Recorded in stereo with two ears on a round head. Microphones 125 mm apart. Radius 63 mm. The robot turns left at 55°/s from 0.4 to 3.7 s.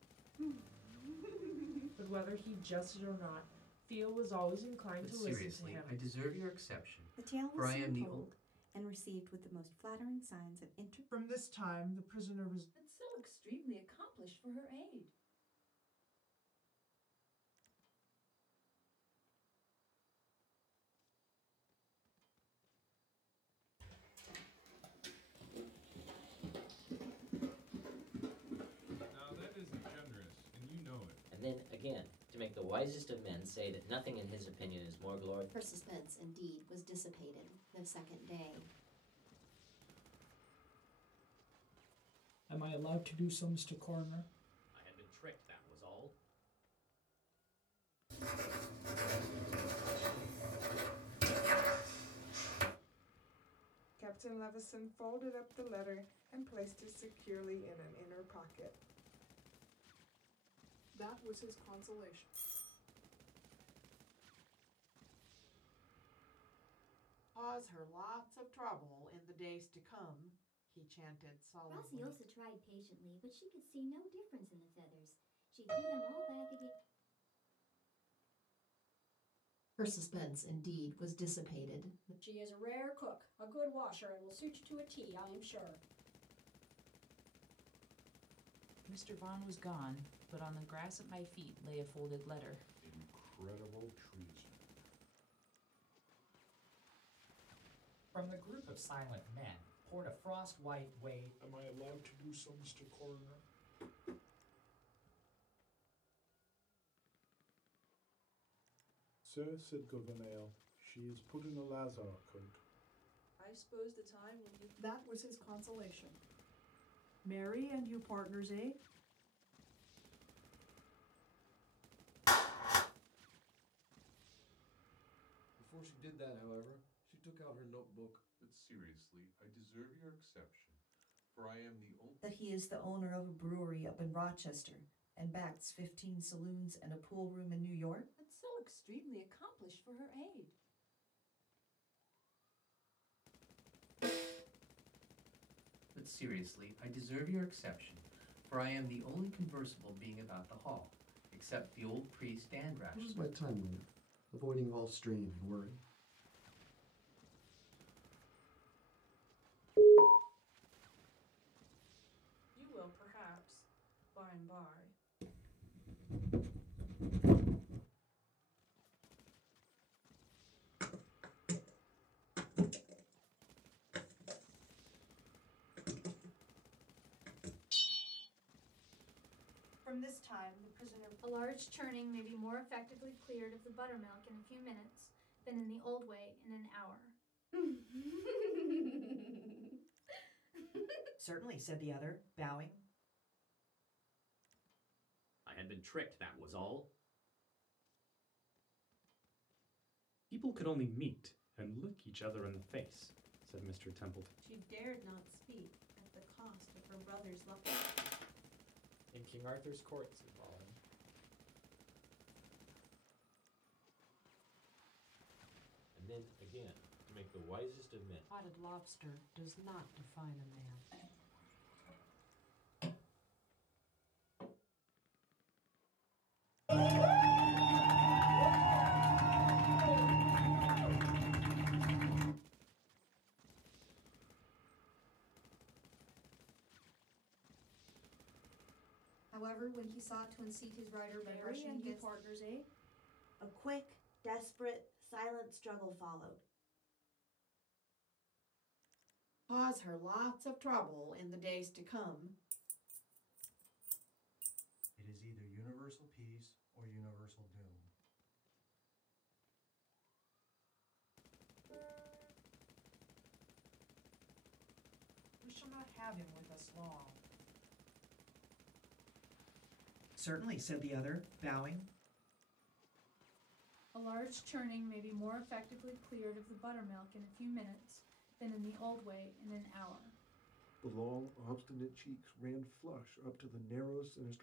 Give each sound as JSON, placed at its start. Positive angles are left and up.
{"t": 0.4, "sound": "laughter", "side_deg": -30, "distance_m": 0.9}
{"t": 2.0, "sound": "a woman speaking", "azimuth_deg": -65, "distance_m": 1.3}
{"t": 5.0, "sound": "a man speaking", "side_deg": -20, "distance_m": 2.0}
{"t": 7.2, "sound": "a woman speaking", "side_deg": -15, "distance_m": 0.7}
{"t": 11.1, "sound": "a woman speaking", "side_deg": -20, "distance_m": 1.9}
{"t": 12.8, "sound": "a woman speaking", "side_deg": 5, "distance_m": 2.0}
{"t": 23.8, "sound": "footsteps", "side_deg": -35, "distance_m": 1.3}
{"t": 29.1, "sound": "a man speaking", "side_deg": 0, "distance_m": 2.5}
{"t": 31.3, "sound": "a man speaking", "side_deg": -35, "distance_m": 1.3}
{"t": 35.5, "sound": "a woman speaking", "side_deg": -45, "distance_m": 1.1}
{"t": 42.5, "sound": "a man speaking", "side_deg": 40, "distance_m": 1.2}
{"t": 44.7, "sound": "a man speaking", "side_deg": -35, "distance_m": 1.7}
{"t": 48.1, "sound": "writing", "side_deg": -45, "distance_m": 2.0}
{"t": 54.0, "sound": "a woman speaking", "side_deg": 20, "distance_m": 0.7}
{"t": 60.9, "sound": "a woman speaking", "side_deg": 15, "distance_m": 0.9}
{"t": 62.3, "sound": "a doorbell", "side_deg": 20, "distance_m": 1.3}
{"t": 67.3, "sound": "a woman speaking", "side_deg": 10, "distance_m": 1.1}
{"t": 71.7, "sound": "a woman speaking", "side_deg": -5, "distance_m": 1.6}
{"t": 75.7, "sound": "a piano", "side_deg": -15, "distance_m": 1.0}
{"t": 79.8, "sound": "a woman speaking", "side_deg": 35, "distance_m": 1.7}
{"t": 82.2, "sound": "a woman speaking", "side_deg": 30, "distance_m": 1.9}
{"t": 88.9, "sound": "a woman speaking", "side_deg": 0, "distance_m": 1.0}
{"t": 92.8, "sound": "a man speaking", "side_deg": -15, "distance_m": 1.3}
{"t": 98.1, "sound": "a man speaking", "side_deg": -45, "distance_m": 2.5}
{"t": 101.4, "sound": "a man speaking", "side_deg": 0, "distance_m": 1.3}
{"t": 103.8, "sound": "tapping", "side_deg": 5, "distance_m": 1.7}
{"t": 109.2, "sound": "a man speaking", "side_deg": -20, "distance_m": 1.1}
{"t": 113.4, "sound": "a woman speaking", "side_deg": 25, "distance_m": 1.0}
{"t": 114.8, "sound": "a woman speaking", "side_deg": -15, "distance_m": 0.9}
{"t": 117.2, "sound": "a woman speaking", "side_deg": -10, "distance_m": 0.7}
{"t": 122.3, "sound": "a clap", "side_deg": 25, "distance_m": 0.7}
{"t": 125.6, "sound": "a man speaking", "side_deg": 40, "distance_m": 1.5}
{"t": 128.4, "sound": "a man speaking", "side_deg": -40, "distance_m": 1.8}
{"t": 132.2, "sound": "a woman speaking", "side_deg": 15, "distance_m": 2.0}
{"t": 138.2, "sound": "a woman speaking", "side_deg": 25, "distance_m": 0.8}
{"t": 144.0, "sound": "a snare drum", "side_deg": -65, "distance_m": 1.9}
{"t": 145.9, "sound": "a man speaking", "side_deg": -15, "distance_m": 2.0}
{"t": 152.9, "sound": "a man speaking", "side_deg": -10, "distance_m": 1.3}
{"t": 159.8, "sound": "an alarm", "side_deg": 20, "distance_m": 1.3}
{"t": 162.6, "sound": "a woman speaking", "side_deg": 20, "distance_m": 2.0}
{"t": 165.2, "sound": "breathing", "side_deg": -55, "distance_m": 1.0}
{"t": 170.8, "sound": "a thud", "side_deg": -10, "distance_m": 1.5}
{"t": 177.7, "sound": "a bell", "side_deg": 10, "distance_m": 0.8}
{"t": 179.8, "sound": "a woman speaking", "side_deg": -50, "distance_m": 2.5}
{"t": 181.2, "sound": "a woman speaking", "side_deg": 10, "distance_m": 1.6}
{"t": 187.5, "sound": "laughter", "side_deg": -25, "distance_m": 2.0}
{"t": 191.2, "sound": "a man speaking", "side_deg": 10, "distance_m": 1.0}
{"t": 195.5, "sound": "a man speaking", "side_deg": -15, "distance_m": 0.8}
{"t": 200.3, "sound": "a man speaking", "side_deg": 0, "distance_m": 0.8}
{"t": 204.4, "sound": "a woman speaking", "side_deg": -60, "distance_m": 2.0}
{"t": 207.7, "sound": "footsteps", "side_deg": 40, "distance_m": 0.7}
{"t": 209.1, "sound": "a man speaking", "side_deg": -30, "distance_m": 1.0}
{"t": 215.9, "sound": "a man speaking", "side_deg": -15, "distance_m": 1.2}
{"t": 218.3, "sound": "a woman speaking", "side_deg": 15, "distance_m": 0.9}
{"t": 220.9, "sound": "a clink", "side_deg": 10, "distance_m": 2.0}
{"t": 226.7, "sound": "a clap", "side_deg": 10, "distance_m": 2.0}
{"t": 239.3, "sound": "a woman speaking", "side_deg": 30, "distance_m": 2.0}
{"t": 241.2, "sound": "a woman speaking", "side_deg": -50, "distance_m": 1.3}
{"t": 243.4, "sound": "a woman speaking", "side_deg": -5, "distance_m": 1.5}
{"t": 249.5, "sound": "a woman speaking", "side_deg": -55, "distance_m": 1.3}
{"t": 252.5, "sound": "keys jangling", "side_deg": -30, "distance_m": 0.6}
{"t": 255.0, "sound": "a man speaking", "side_deg": -5, "distance_m": 2.0}
{"t": 261.7, "sound": "a piano", "side_deg": -15, "distance_m": 1.6}
{"t": 265.4, "sound": "a woman speaking", "side_deg": -15, "distance_m": 1.8}
{"t": 270.2, "sound": "a man speaking", "side_deg": 0, "distance_m": 2.5}
{"t": 273.9, "sound": "a woman speaking", "side_deg": -20, "distance_m": 1.4}
{"t": 280.8, "sound": "a man speaking", "side_deg": 10, "distance_m": 0.8}